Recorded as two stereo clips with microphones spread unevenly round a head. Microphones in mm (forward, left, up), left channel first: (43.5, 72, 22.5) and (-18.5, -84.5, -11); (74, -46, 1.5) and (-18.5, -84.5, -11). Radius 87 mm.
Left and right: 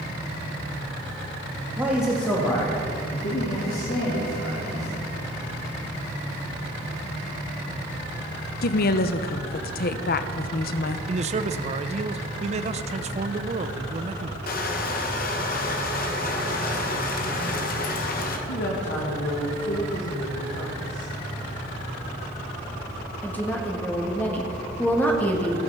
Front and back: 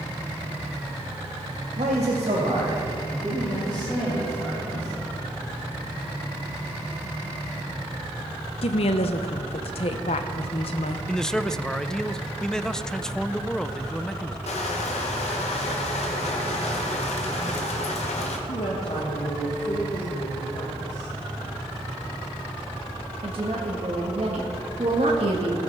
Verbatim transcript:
Why is it so hard? I didn't understand it first. Give me a little comfort to take back with me to my... In the service of our ideals, we may thus transform the world into a mechanism. I do not think they will make it. You will not be a being.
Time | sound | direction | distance
1.8 | a man speaking | 170° left | 1.8 m
8.6 | a woman speaking | 45° left | 0.7 m
11.1 | a man speaking | 60° right | 0.6 m
14.5 | crushing | 35° left | 1.2 m
18.5 | a woman speaking | 55° left | 1.5 m
23.2 | a woman speaking | 145° left | 1.5 m